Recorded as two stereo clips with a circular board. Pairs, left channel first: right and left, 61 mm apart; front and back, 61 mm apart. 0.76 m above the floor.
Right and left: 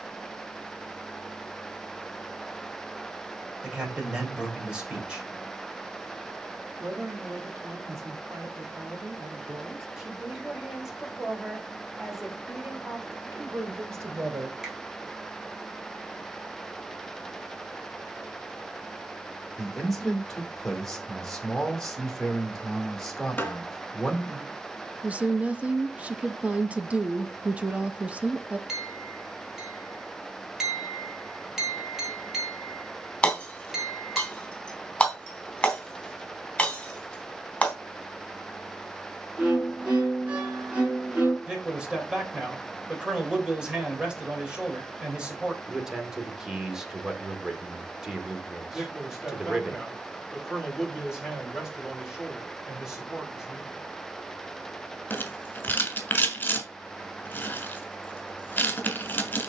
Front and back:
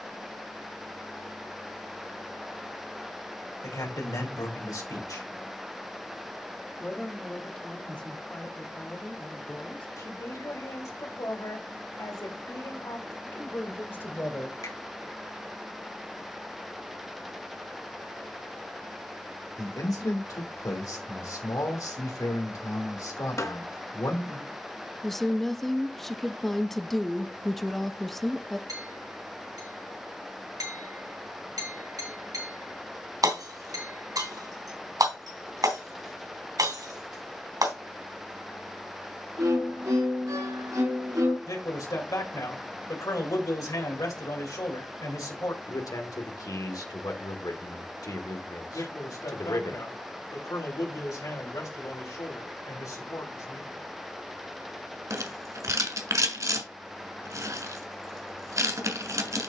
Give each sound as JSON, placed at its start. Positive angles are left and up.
{"t": 3.6, "sound": "a man speaking", "azimuth_deg": 20, "distance_m": 3.5}
{"t": 6.8, "sound": "a woman speaking", "azimuth_deg": 70, "distance_m": 1.9}
{"t": 10.0, "sound": "a woman speaking", "azimuth_deg": 10, "distance_m": 3.5}
{"t": 13.2, "sound": "a woman speaking", "azimuth_deg": 55, "distance_m": 3.0}
{"t": 14.6, "sound": "a finger snap", "azimuth_deg": 10, "distance_m": 4.5}
{"t": 19.6, "sound": "a man speaking", "azimuth_deg": -5, "distance_m": 3.0}
{"t": 23.4, "sound": "a snare drum", "azimuth_deg": -25, "distance_m": 2.0}
{"t": 25.0, "sound": "a woman speaking", "azimuth_deg": 85, "distance_m": 0.7}
{"t": 28.7, "sound": "a clink", "azimuth_deg": 175, "distance_m": 3.5}
{"t": 33.2, "sound": "hammering", "azimuth_deg": -160, "distance_m": 3.0}
{"t": 39.4, "sound": "a violin", "azimuth_deg": 165, "distance_m": 5.5}
{"t": 41.5, "sound": "a man speaking", "azimuth_deg": 15, "distance_m": 3.5}
{"t": 45.7, "sound": "a man speaking", "azimuth_deg": 10, "distance_m": 2.0}
{"t": 48.7, "sound": "a man speaking", "azimuth_deg": 10, "distance_m": 3.5}
{"t": 55.1, "sound": "a rattle", "azimuth_deg": -150, "distance_m": 2.0}